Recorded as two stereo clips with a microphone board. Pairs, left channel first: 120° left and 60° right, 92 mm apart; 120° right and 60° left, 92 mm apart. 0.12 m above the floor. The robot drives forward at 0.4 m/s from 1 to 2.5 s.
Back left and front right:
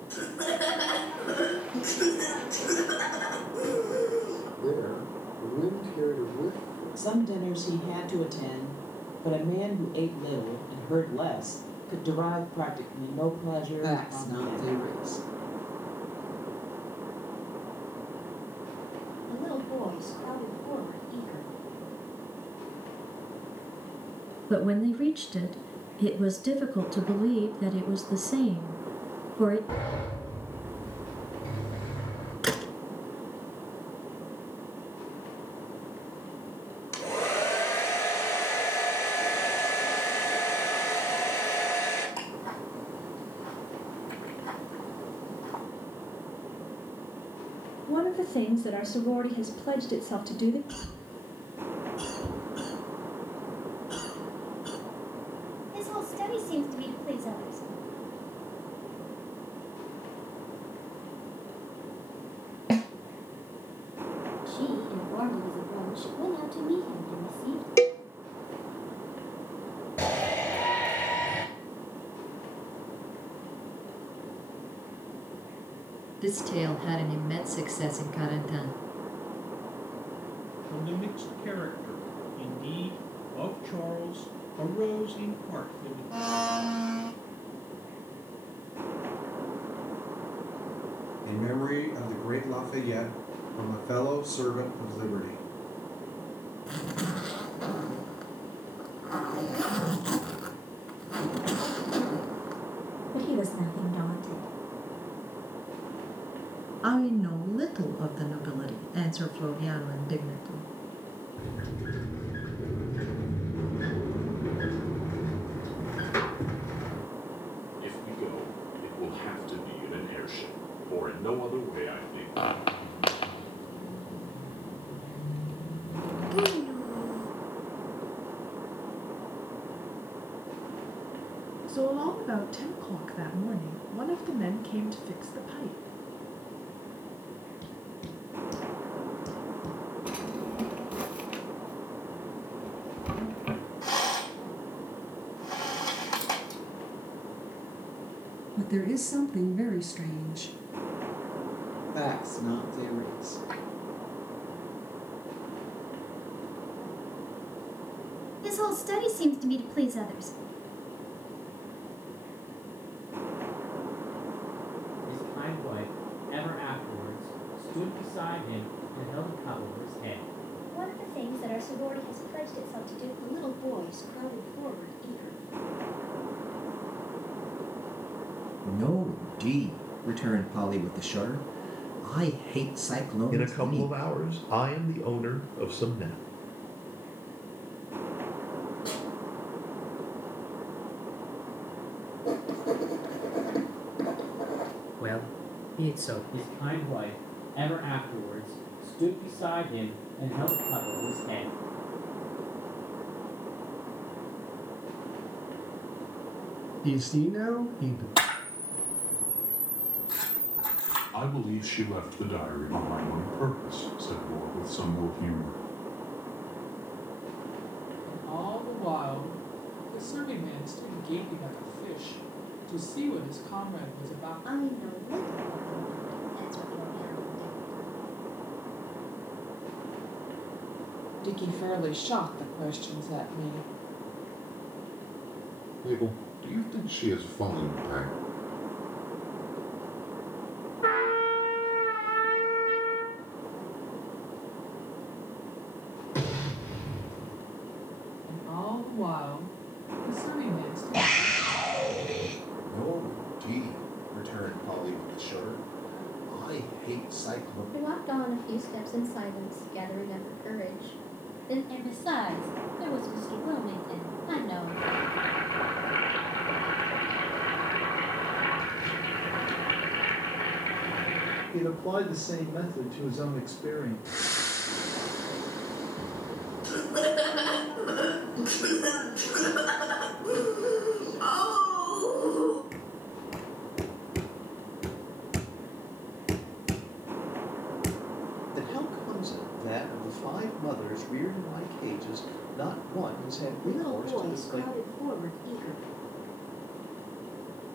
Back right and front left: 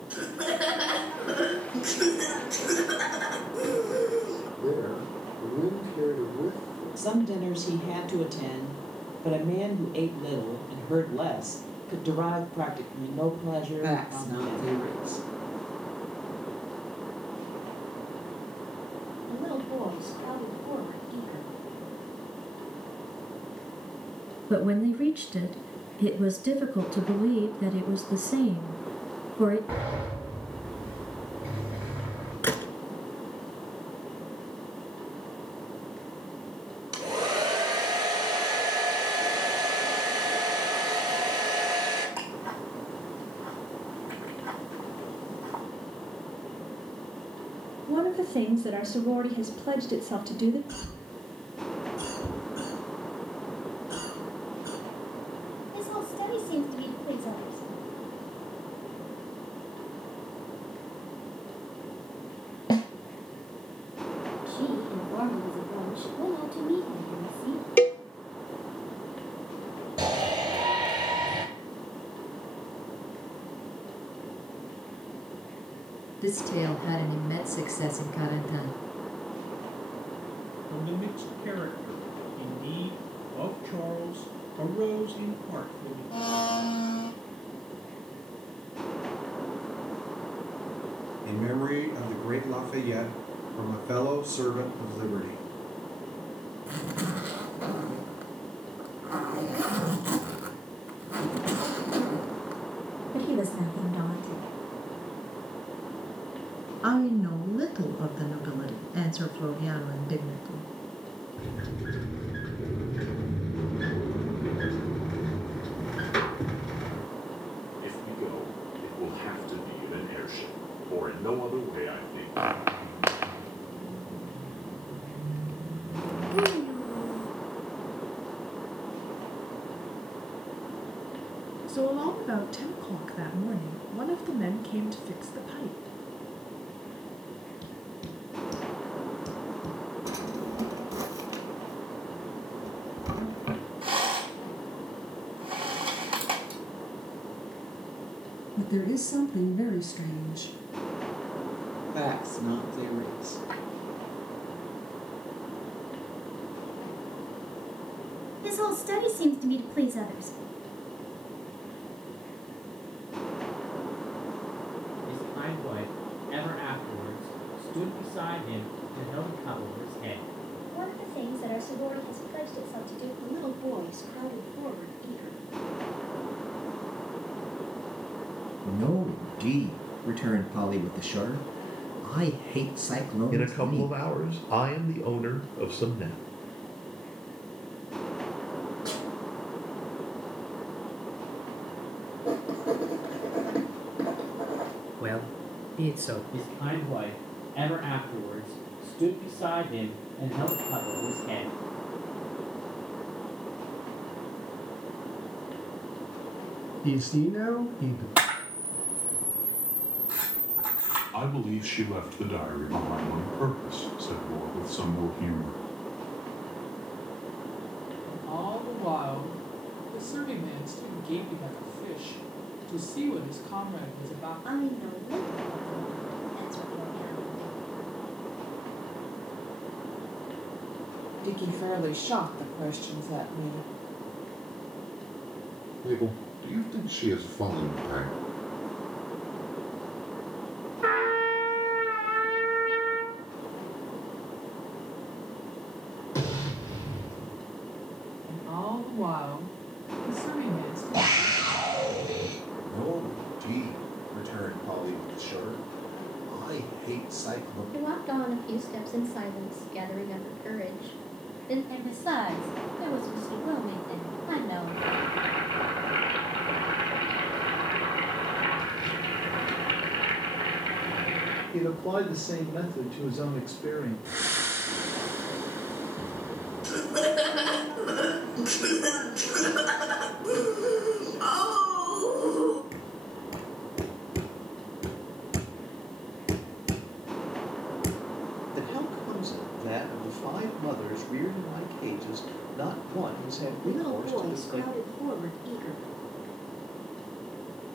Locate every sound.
0.1 s laughter: 115° left, 1.2 m; by 4.5 s 150° left, 1.5 m
4.6 s a man speaking: 115° left, 3.5 m
7.0 s a woman speaking: 150° left, 3.5 m
13.8 s a woman speaking: 125° left, 2 m
19.3 s a woman speaking: 90° left, 2.5 m
24.5 s a woman speaking: 20° left, 1.2 m
29.7 s a sliding door: 130° left, 2.5 m
32.4 s a gunshot: 155° right, 0.7 m
36.9 s a hair dryer: 75° left, 1.7 m
42.2 s ticking: 125° left, 3.5 m
47.9 s a woman speaking: 90° left, 1.7 m
50.7 s a cough: 45° left, 1.4 m
55.7 s a woman speaking: 140° right, 2.5 m
62.7 s a snare drum: 150° right, 1.2 m
64.5 s a woman speaking: 135° left, 3 m
67.8 s a cowbell: 175° left, 0.7 m
70.0 s a shout: 55° left, 1.7 m
76.2 s a woman speaking: 140° right, 1.3 m
80.7 s a man speaking: 60° left, 1.4 m
86.1 s a blender: 140° right, 0.8 m
91.2 s a man speaking: 100° left, 2 m
96.7 s a zipper: 50° left, 1.1 m
103.1 s a woman speaking: 125° left, 2.5 m
106.8 s a woman speaking: 10° left, 1.4 m
111.4 s a sliding door: 160° left, 1.3 m
117.8 s a man speaking: 115° left, 3.5 m
122.4 s a squeak: 120° left, 0.5 m
126.3 s a child speaking: 35° left, 0.7 m
131.7 s a woman speaking: 15° right, 1.2 m
137.6 s tapping: 75° left, 1.6 m
140.1 s a drawer: 10° left, 0.8 m
143.8 s a rattle: 80° left, 1.2 m
148.6 s a woman speaking: 150° right, 1.7 m
151.9 s a woman speaking: 90° left, 1.8 m
153.5 s a drawer: 170° left, 2.5 m
158.4 s a woman speaking: 35° left, 1.4 m
165.1 s a man speaking: 125° left, 1.7 m
170.7 s a woman speaking: 175° right, 3 m
173.2 s a woman speaking: 105° left, 2 m
178.7 s a man speaking: 15° left, 1.2 m
183.3 s a man speaking: 175° left, 1.6 m
188.8 s a snare drum: 105° left, 4 m
192.2 s writing: 135° left, 4 m
195.0 s a man speaking: 95° left, 1.2 m
196.3 s a man speaking: 145° left, 2.5 m
200.5 s a chime: 125° left, 1.6 m
206.8 s a man speaking: 150° right, 1.1 m
208.2 s a camera shutter: 130° left, 3.5 m
211.1 s a man speaking: 140° left, 3.5 m
218.1 s a woman speaking: 145° left, 3.5 m
224.4 s a woman speaking: 145° left, 3 m
231.2 s a woman speaking: 120° left, 2.5 m
235.8 s a man speaking: 100° left, 4 m
240.8 s a trumpet: 155° left, 3.5 m
246.2 s an explosion: straight behind, 1.5 m
248.3 s a woman speaking: 120° left, 4 m
250.9 s a scream: 45° left, 1.8 m
252.6 s a man speaking: 110° left, 4 m
257.7 s a woman speaking: 160° left, 2.5 m
261.7 s a woman speaking: 120° left, 3.5 m
264.7 s boiling: 90° left, 2.5 m
271.5 s a man speaking: 170° left, 3 m
274.1 s breathing: 100° left, 0.6 m
276.6 s laughter: 140° left, 1.2 m
282.7 s knocking: 25° left, 1.8 m
288.6 s a man speaking: 95° left, 1.8 m
293.6 s a woman speaking: 145° left, 1.4 m